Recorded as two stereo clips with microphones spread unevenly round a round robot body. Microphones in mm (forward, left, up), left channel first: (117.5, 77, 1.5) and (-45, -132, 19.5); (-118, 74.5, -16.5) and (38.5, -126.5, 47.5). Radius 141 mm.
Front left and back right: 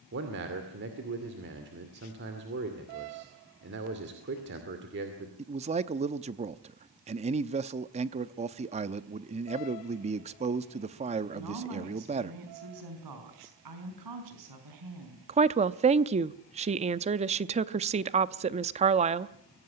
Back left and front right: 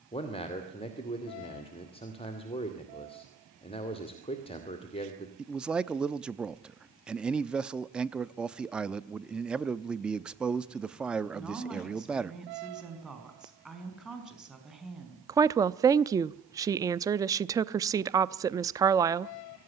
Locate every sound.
0.1 s a man speaking: 175° right, 2.5 m
5.4 s a man speaking: 165° right, 0.7 m
11.3 s a woman speaking: 140° right, 5 m
15.3 s a woman speaking: 145° right, 0.6 m